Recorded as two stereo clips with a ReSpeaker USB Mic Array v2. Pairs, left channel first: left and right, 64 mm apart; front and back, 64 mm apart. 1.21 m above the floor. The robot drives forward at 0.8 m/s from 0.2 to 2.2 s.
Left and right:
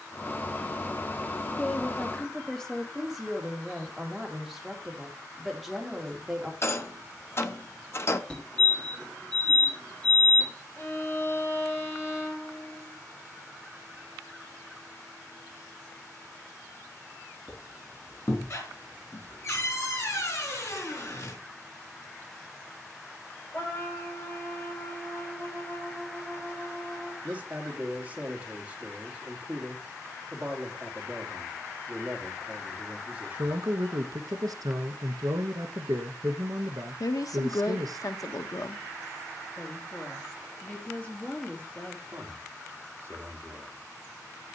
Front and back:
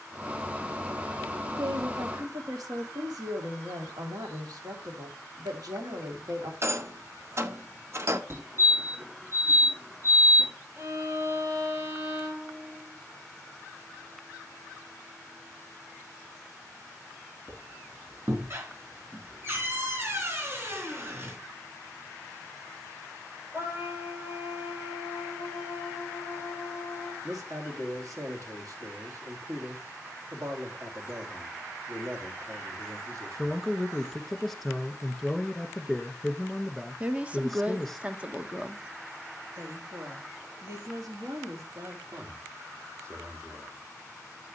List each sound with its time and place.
1.6 s a woman speaking: 165° left, 1.2 m; by 2.9 s 170° left, 1.7 m
3.0 s a woman speaking: 175° right, 3 m
6.6 s a rattle: 135° left, 1.0 m
8.3 s a fire alarm: 155° left, 2.0 m
10.8 s a violin: 140° left, 5 m
17.5 s a squeak: 130° left, 4 m
23.5 s a trumpet: 130° left, 8.5 m
27.2 s a man speaking: 155° right, 2.5 m
33.4 s a man speaking: 85° right, 1.3 m
37.0 s a woman speaking: 110° left, 1.1 m
39.6 s a woman speaking: 155° left, 2.5 m
42.1 s a man speaking: 140° right, 2.5 m